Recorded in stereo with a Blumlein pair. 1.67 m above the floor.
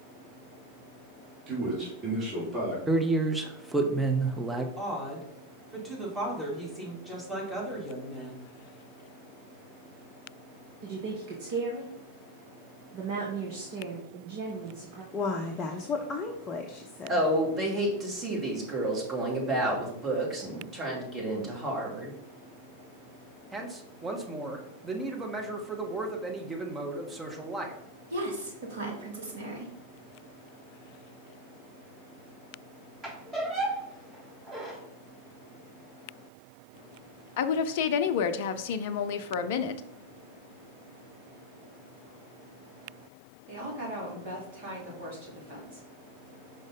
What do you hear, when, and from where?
1.5 s a man speaking: 30° right, 3 m; by 2.8 s 25° right, 4 m
2.9 s a man speaking: 10° right, 0.8 m
4.8 s a woman speaking: 15° right, 3.5 m
10.8 s a woman speaking: 50° right, 1.2 m
15.1 s a woman speaking: 20° left, 0.8 m
17.1 s a woman speaking: 25° right, 2.5 m
23.5 s a man speaking: 15° right, 1.3 m
28.1 s a woman speaking: 65° right, 2 m
33.0 s a squeak: 15° right, 3 m
37.4 s a woman speaking: 50° left, 0.6 m
43.5 s a woman speaking: 55° right, 3.5 m